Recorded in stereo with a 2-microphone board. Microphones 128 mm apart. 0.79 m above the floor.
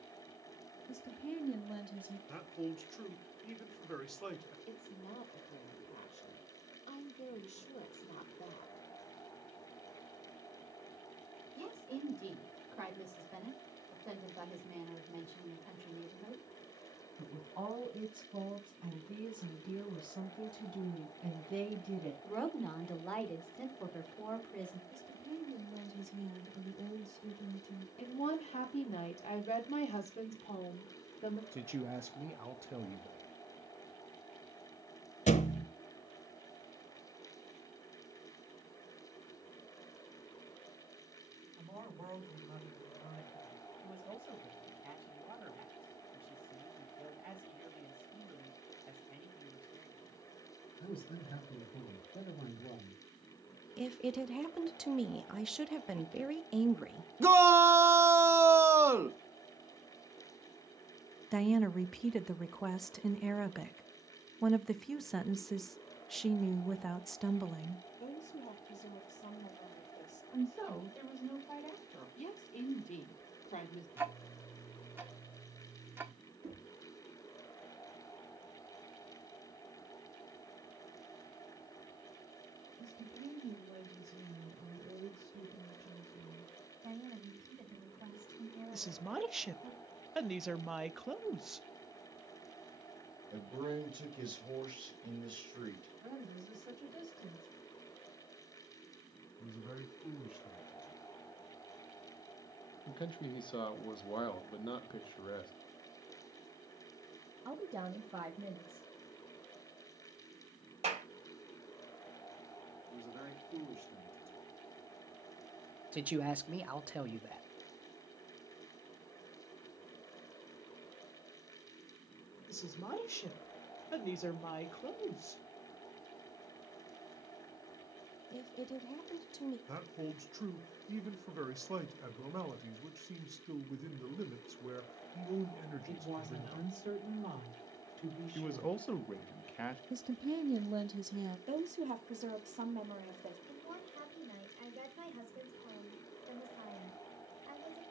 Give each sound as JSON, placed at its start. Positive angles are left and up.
{"t": 0.9, "sound": "a woman speaking", "side_deg": 25, "distance_m": 1.7}
{"t": 2.3, "sound": "a man speaking", "side_deg": 5, "distance_m": 1.9}
{"t": 4.7, "sound": "a woman speaking", "side_deg": 60, "distance_m": 2.0}
{"t": 11.6, "sound": "a woman speaking", "side_deg": -25, "distance_m": 3.5}
{"t": 17.2, "sound": "a woman speaking", "side_deg": -40, "distance_m": 5.0}
{"t": 22.2, "sound": "a woman speaking", "side_deg": 10, "distance_m": 2.0}
{"t": 24.9, "sound": "a woman speaking", "side_deg": -25, "distance_m": 2.0}
{"t": 28.0, "sound": "a woman speaking", "side_deg": 55, "distance_m": 1.6}
{"t": 31.5, "sound": "a man speaking", "side_deg": -20, "distance_m": 0.5}
{"t": 35.3, "sound": "a thud", "side_deg": 70, "distance_m": 1.1}
{"t": 41.6, "sound": "a man speaking", "side_deg": -25, "distance_m": 6.0}
{"t": 43.8, "sound": "a man speaking", "side_deg": -15, "distance_m": 5.5}
{"t": 50.8, "sound": "a man speaking", "side_deg": 45, "distance_m": 2.5}
{"t": 53.8, "sound": "a woman speaking", "side_deg": -5, "distance_m": 0.8}
{"t": 57.2, "sound": "a shout", "side_deg": -20, "distance_m": 0.5}
{"t": 61.3, "sound": "a woman speaking", "side_deg": 0, "distance_m": 0.6}
{"t": 68.0, "sound": "a woman speaking", "side_deg": 70, "distance_m": 1.6}
{"t": 70.3, "sound": "a woman speaking", "side_deg": 0, "distance_m": 2.5}
{"t": 72.2, "sound": "a woman speaking", "side_deg": 70, "distance_m": 2.0}
{"t": 74.0, "sound": "ticking", "side_deg": -15, "distance_m": 1.4}
{"t": 76.4, "sound": "knocking", "side_deg": -45, "distance_m": 5.5}
{"t": 82.8, "sound": "a woman speaking", "side_deg": -70, "distance_m": 4.0}
{"t": 86.8, "sound": "a woman speaking", "side_deg": -30, "distance_m": 5.5}
{"t": 88.7, "sound": "a woman speaking", "side_deg": -5, "distance_m": 0.5}
{"t": 93.3, "sound": "a man speaking", "side_deg": -40, "distance_m": 4.0}
{"t": 96.0, "sound": "a woman speaking", "side_deg": -30, "distance_m": 4.0}
{"t": 99.4, "sound": "a man speaking", "side_deg": -10, "distance_m": 5.0}
{"t": 102.9, "sound": "a man speaking", "side_deg": 40, "distance_m": 1.0}
{"t": 107.5, "sound": "a woman speaking", "side_deg": -25, "distance_m": 1.5}
{"t": 110.8, "sound": "a clap", "side_deg": -55, "distance_m": 3.5}
{"t": 112.9, "sound": "a man speaking", "side_deg": -20, "distance_m": 1.8}
{"t": 115.9, "sound": "a man speaking", "side_deg": -10, "distance_m": 0.6}
{"t": 122.5, "sound": "a woman speaking", "side_deg": 20, "distance_m": 1.8}
{"t": 128.3, "sound": "a woman speaking", "side_deg": 30, "distance_m": 0.8}
{"t": 129.7, "sound": "a man speaking", "side_deg": -25, "distance_m": 1.1}
{"t": 135.9, "sound": "a woman speaking", "side_deg": -70, "distance_m": 2.0}
{"t": 138.3, "sound": "a man speaking", "side_deg": 10, "distance_m": 0.9}
{"t": 139.9, "sound": "a woman speaking", "side_deg": -30, "distance_m": 0.8}
{"t": 141.5, "sound": "a woman speaking", "side_deg": -70, "distance_m": 1.3}
{"t": 143.5, "sound": "a woman speaking", "side_deg": -60, "distance_m": 3.5}